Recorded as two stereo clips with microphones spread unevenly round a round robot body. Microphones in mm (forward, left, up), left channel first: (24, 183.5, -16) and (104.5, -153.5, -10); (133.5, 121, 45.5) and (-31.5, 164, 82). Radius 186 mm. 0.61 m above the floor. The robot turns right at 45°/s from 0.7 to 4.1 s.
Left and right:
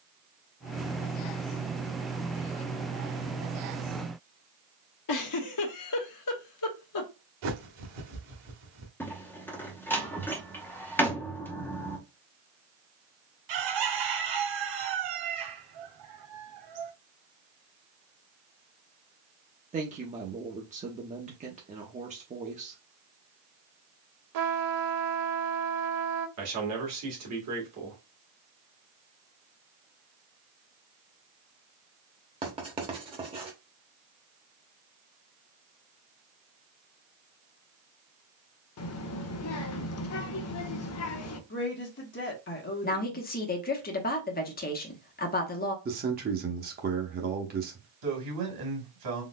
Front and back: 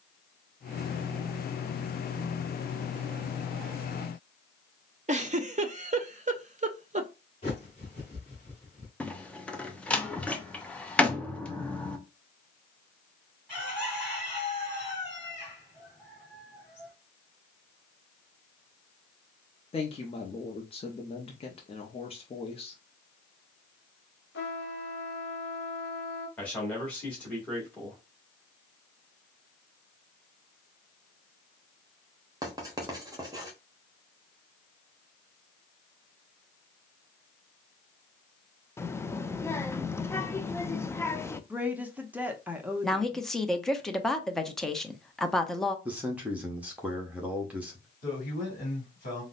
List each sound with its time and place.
5.1 s a giggle: 110° left, 0.7 m
7.4 s a bird: 80° right, 1.1 m
9.0 s a door slam: 30° left, 0.7 m
13.5 s a bird: 105° right, 0.8 m
19.7 s a woman speaking: 15° right, 0.7 m
24.3 s a trumpet: 55° right, 0.5 m
26.4 s a man speaking: 75° right, 1.3 m
32.4 s writing: 125° right, 0.8 m
38.8 s a child speaking: 60° left, 0.7 m
41.5 s a woman speaking: 70° left, 1.0 m
42.8 s a woman speaking: 55° left, 0.8 m
45.9 s a man speaking: 95° right, 0.7 m
48.0 s a man speaking: 60° right, 2.5 m